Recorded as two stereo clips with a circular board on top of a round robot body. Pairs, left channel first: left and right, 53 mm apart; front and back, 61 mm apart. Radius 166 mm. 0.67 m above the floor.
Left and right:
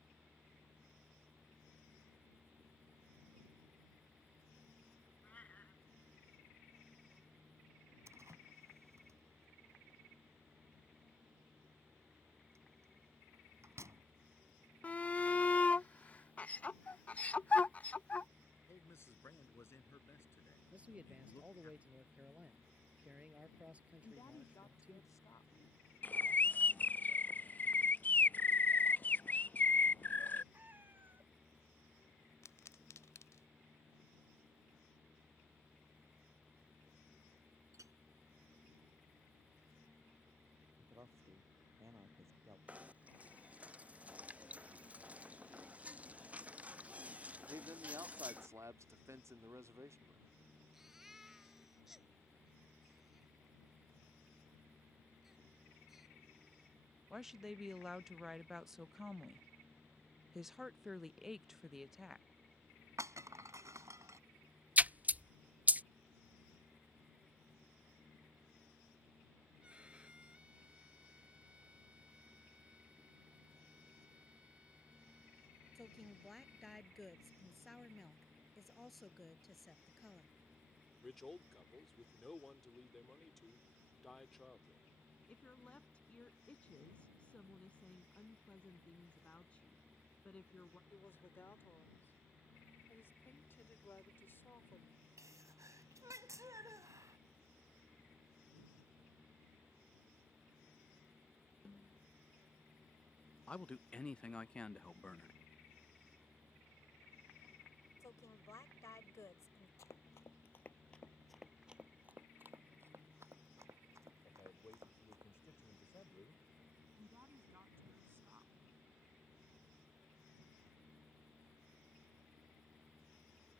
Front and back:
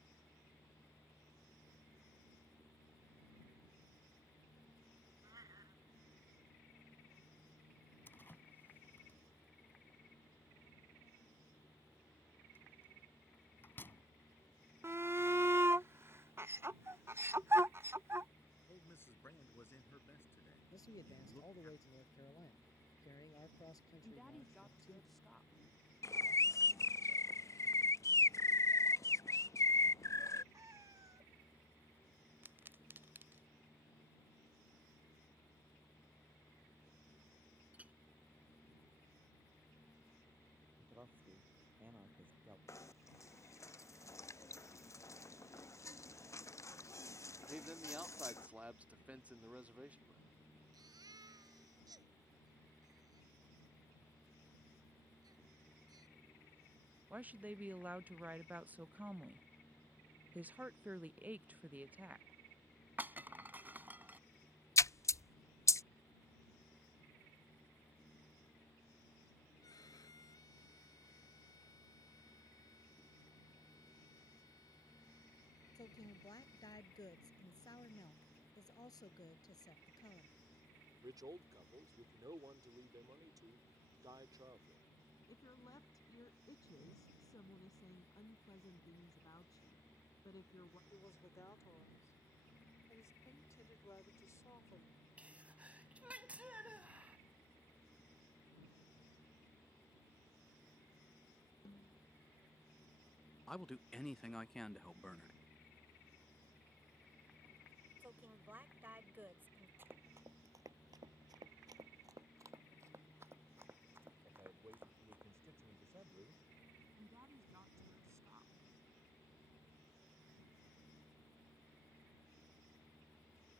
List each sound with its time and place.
5.2 s a cat meowing: 155° left
8.1 s a door slam: 60° right
14.8 s a shout: 145° left
18.7 s a man speaking: 50° left
20.7 s a man speaking: 25° right
24.0 s a woman speaking: 85° left
26.0 s a bird: 30° left
30.5 s a cat meowing: 145° right
32.4 s a pop: 120° left
37.7 s a clink: 115° right
40.8 s a man speaking: 125° right
42.7 s knocking: 30° right
47.5 s a man speaking: 115° right
50.7 s a baby crying: 175° right
57.1 s a woman speaking: 165° right
63.0 s breaking glass: 120° right
64.8 s a splash: 30° right
69.6 s a violin: 20° right
75.8 s a woman speaking: straight ahead
81.0 s a man speaking: 175° left
85.3 s a woman speaking: 20° left
90.9 s a woman speaking: 40° left
95.2 s a sneeze: 115° right
101.7 s a snare drum: 20° left
103.5 s a man speaking: 65° left
108.0 s a woman speaking: 120° left
109.8 s running footsteps: 120° left; by 115.2 s 120° right
114.2 s a man speaking: 130° left
117.0 s a woman speaking: 140° right